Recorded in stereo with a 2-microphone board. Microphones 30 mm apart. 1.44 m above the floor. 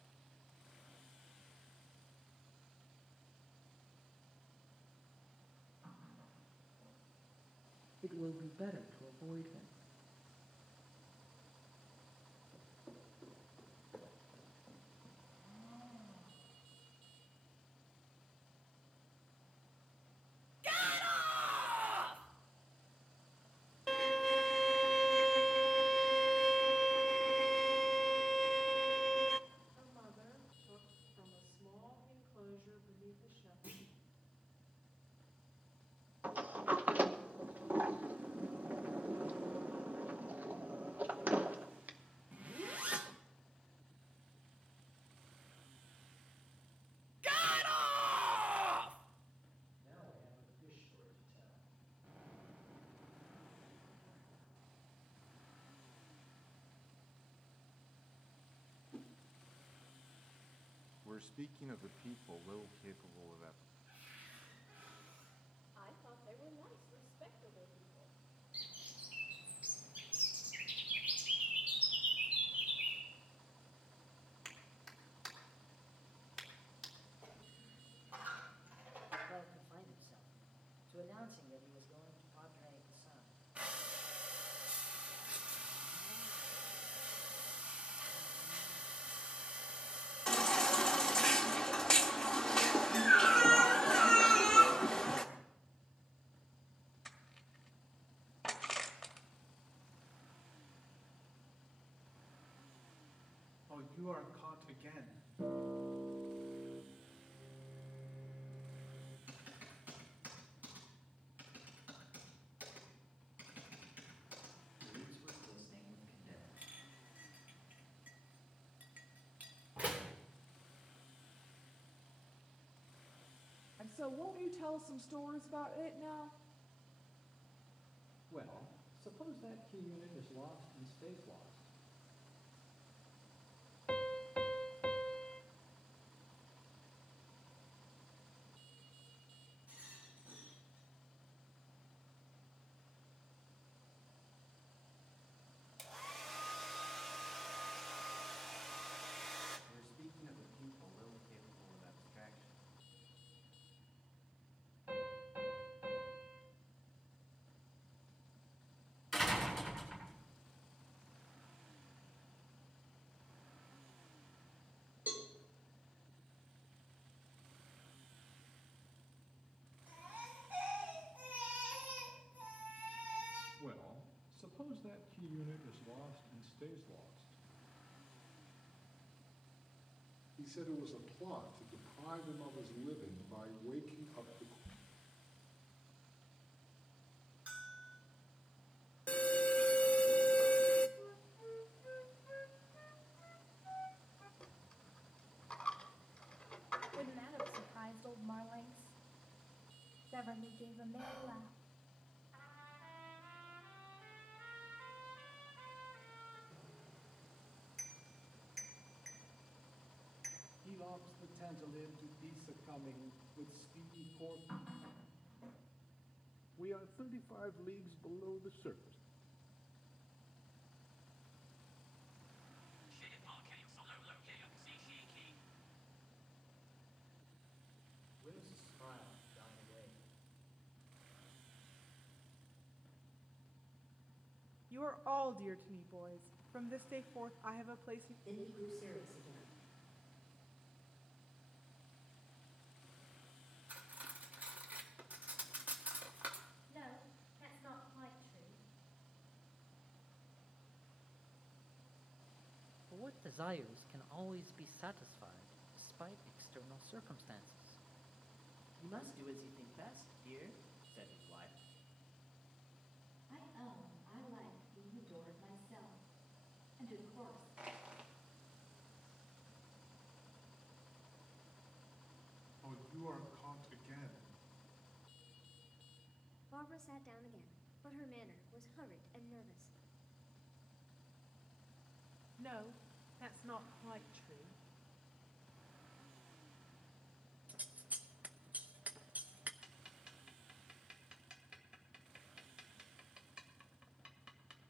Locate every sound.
5.8 s a running tap: 80° right, 5 m
8.0 s a woman speaking: 65° right (ahead or behind), 1.4 m
12.5 s footsteps: 20° right (ahead or behind), 4.5 m; by 15.1 s 20° left (ahead or behind), 4 m
15.2 s a blender: 75° right (ahead or behind), 5 m
20.6 s a shout: 70° right (ahead or behind), 1.8 m
23.9 s a violin: 5° left (ahead or behind), 0.6 m
29.8 s a woman speaking: 65° right (ahead or behind), 5 m
33.6 s a clunk: 65° right (ahead or behind), 5 m
36.2 s a sliding door: 65° right (ahead or behind), 0.9 m
42.3 s a zipper: 55° right (ahead or behind), 0.9 m
47.2 s a shout: 45° right (ahead or behind), 0.8 m
49.8 s a man speaking: 45° right (ahead or behind), 9 m
52.0 s an explosion: 65° right (ahead or behind), 3.5 m
58.9 s a whoosh: 35° left (ahead or behind), 1.0 m
61.0 s a man speaking: 35° right (ahead or behind), 0.6 m
63.9 s a cupboard door: 65° right (ahead or behind), 8.5 m
65.8 s a woman speaking: 60° right (ahead or behind), 4.5 m
68.5 s a bird: 55° right (ahead or behind), 2.5 m
74.5 s a clap: centre (ahead or behind), 3 m
77.2 s a dropped coin: 80° right, 7.5 m
79.3 s a man speaking: 70° right (ahead or behind), 2.5 m
83.5 s breathing: 45° right (ahead or behind), 1.2 m
90.3 s a baby crying: 20° left (ahead or behind), 1.2 m
97.0 s crushing: 5° left (ahead or behind), 1.6 m
103.7 s a man speaking: 65° right (ahead or behind), 3 m
105.4 s a guitar: 70° right (ahead or behind), 6.5 m
106.9 s a microwave: 55° right (ahead or behind), 4 m
109.3 s typing on a keyboard: 85° right, 8 m
114.8 s a man speaking: 90° right, 9.5 m
116.6 s a clink: 65° right (ahead or behind), 1.9 m
119.8 s a door slam: 60° right (ahead or behind), 3 m
123.8 s a woman speaking: 10° right (ahead or behind), 0.8 m
128.3 s a man speaking: 5° left (ahead or behind), 1.8 m
133.9 s a piano: 40° left (ahead or behind), 0.7 m
139.7 s a rattle: 55° right (ahead or behind), 9.5 m
145.8 s a hair dryer: 5° left (ahead or behind), 2 m
149.7 s a man speaking: 15° left (ahead or behind), 3 m
154.9 s a piano: 65° right (ahead or behind), 9 m
159.1 s a door slam: centre (ahead or behind), 10 m
165.1 s a cowbell: 75° right (ahead or behind), 2.5 m
169.9 s a baby crying: 85° right, 6.5 m
173.6 s a man speaking: 35° right (ahead or behind), 1.6 m
180.4 s a man speaking: 5° right (ahead or behind), 3.5 m
184.7 s a squeak: 30° left (ahead or behind), 1.3 m
187.5 s a bell: 50° right (ahead or behind), 5 m
189.1 s an alarm: 55° left (ahead or behind), 0.7 m
191.0 s a flute: 35° left (ahead or behind), 0.9 m
194.4 s a dropped coin: 30° left (ahead or behind), 1.3 m
196.9 s a woman speaking: 65° right (ahead or behind), 1.4 m
201.0 s whispering: 10° right (ahead or behind), 7.5 m
202.3 s a trumpet: 70° right (ahead or behind), 7.5 m
206.5 s a bicycle bell: centre (ahead or behind), 3 m
210.6 s a man speaking: 50° right (ahead or behind), 2.5 m
214.5 s a running tap: 15° right (ahead or behind), 1.4 m
216.6 s a man speaking: 70° left (ahead or behind), 0.5 m
222.9 s whispering: 10° right (ahead or behind), 1.3 m
228.2 s a man speaking: 30° right (ahead or behind), 6.5 m
234.7 s a woman speaking: 75° right (ahead or behind), 0.8 m
238.2 s a woman speaking: 5° left (ahead or behind), 4 m
243.7 s cutlery clinking: 65° right (ahead or behind), 1.6 m
246.7 s a woman speaking: 90° right, 10 m
252.9 s a man speaking: 55° right (ahead or behind), 0.6 m
258.8 s a man speaking: 75° right (ahead or behind), 1.9 m
263.3 s a woman speaking: 30° right (ahead or behind), 9.5 m
267.6 s crushing: 45° right (ahead or behind), 2 m
272.6 s a man speaking: 20° right (ahead or behind), 3 m
276.5 s a woman speaking: 20° left (ahead or behind), 1.3 m
282.4 s a woman speaking: 50° right (ahead or behind), 1.0 m
287.5 s scissors: 60° right (ahead or behind), 0.7 m
289.6 s ticking: 30° right (ahead or behind), 1.7 m